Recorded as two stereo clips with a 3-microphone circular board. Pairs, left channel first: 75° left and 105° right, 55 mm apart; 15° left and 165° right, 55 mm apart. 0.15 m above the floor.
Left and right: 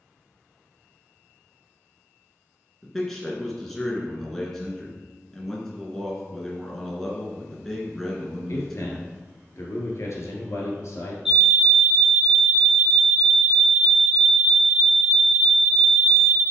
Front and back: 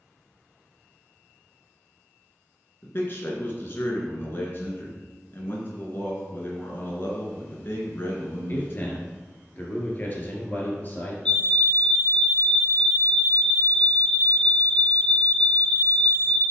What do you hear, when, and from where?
2.8 s a man speaking: 5° right, 2.5 m
8.5 s a man speaking: 65° left, 2.5 m
11.2 s a fire alarm: 25° right, 2 m